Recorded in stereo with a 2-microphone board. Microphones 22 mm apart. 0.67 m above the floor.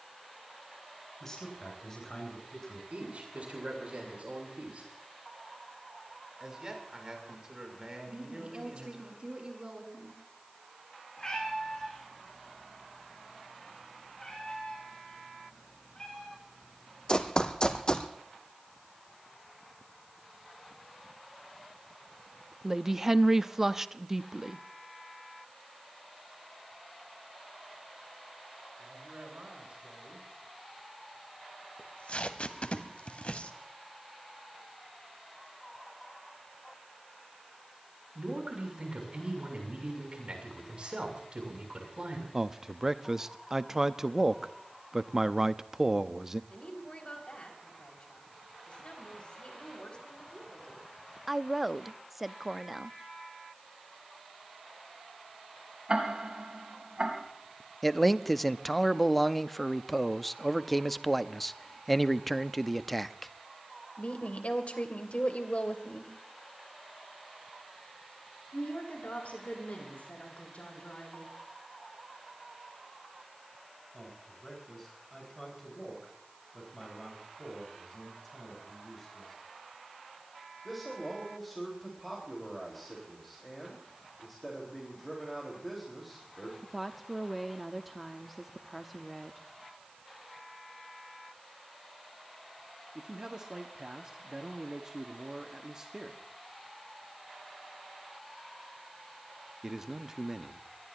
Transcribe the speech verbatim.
The slip pact is a kind of ritual. each just to represent its own feast. As yet, I have considered man Maybe merely ill in his treatment. Do what you will with him. Lady Henry flushed deeply. Nor could he think of anyone immediately connected with himself to whom he could apply them. After breakfast, I tried to walk, but my right paw was in. You needn't worry about that, replied Chum. The snub nose hate me worse than the people do. I rode, said Coronel. At length his intolerable longing for repose overcame his politeness, and he returned to the attack. Beat me, ill-treat me, do what you will with me. New York adopts a good man, said Uncle John dryly. After breakfast, I tried to walk, but my right paw was entirely useless. This alone will serve to popularize sickness, and instead of being driven out of business, their thoughts were away in other times as the parson read. If you have a slight past, that only makes you the more atmospheric. It is none too many.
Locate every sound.
1.2 s a man speaking: 25° left (ahead or behind), 9 m
2.9 s a man speaking: 70° right (ahead or behind), 7.5 m
6.4 s a man speaking: 30° right (ahead or behind), 6 m
8.1 s a woman speaking: 55° right (ahead or behind), 5.5 m
11.2 s a cat meowing: 25° left (ahead or behind), 9.5 m
17.1 s running footsteps: 40° left (ahead or behind), 1.4 m
22.6 s a woman speaking: 20° right (ahead or behind), 0.6 m
28.8 s a man speaking: 60° right (ahead or behind), 8.5 m
31.8 s tape being pulled: 65° left (ahead or behind), 1.3 m
38.1 s a man speaking: 50° right (ahead or behind), 6.5 m
42.3 s a man speaking: 25° right (ahead or behind), 0.7 m
46.5 s a woman speaking: 40° left (ahead or behind), 5 m
51.3 s a woman speaking: 10° right (ahead or behind), 0.5 m
55.9 s ticking: 50° right (ahead or behind), 3.5 m
57.8 s a man speaking: centre (ahead or behind), 0.6 m
64.0 s a woman speaking: 70° left (ahead or behind), 2.5 m
68.5 s a woman speaking: 85° left, 7 m
73.9 s a man speaking: 5° left (ahead or behind), 9.5 m
80.7 s a man speaking: 5° left (ahead or behind), 4 m
86.6 s a woman speaking: 5° right (ahead or behind), 0.8 m
93.0 s a man speaking: 30° right (ahead or behind), 1.3 m
99.6 s a man speaking: 25° right (ahead or behind), 0.9 m